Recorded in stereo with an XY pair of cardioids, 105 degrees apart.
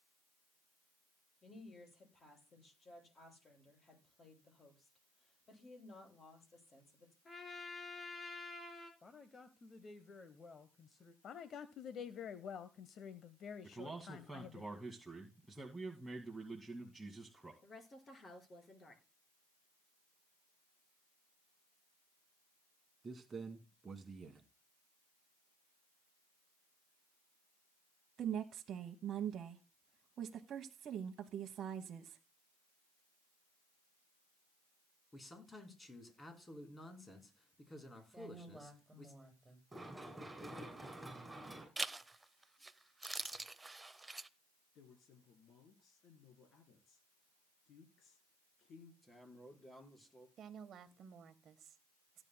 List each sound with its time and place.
1.4 s a woman speaking: 35° left, 7.5 m
7.2 s a trumpet: 30° left, 3.5 m
9.0 s a woman speaking: 30° left, 1.0 m
11.2 s a woman speaking: 60° left, 0.8 m
13.6 s a man speaking: 10° right, 2 m
17.6 s a woman speaking: 35° left, 5 m
23.0 s a man speaking: 30° right, 1.6 m
28.2 s a woman speaking: 60° right, 1.0 m
35.1 s a man speaking: 20° left, 4 m
38.1 s a woman speaking: 10° right, 9 m
39.7 s running footsteps: 15° right, 6.5 m
41.8 s a zipper: 20° right, 0.5 m
44.8 s a woman speaking: 60° left, 3.5 m
49.0 s a man speaking: 10° left, 4.5 m
50.4 s a woman speaking: 65° right, 1.3 m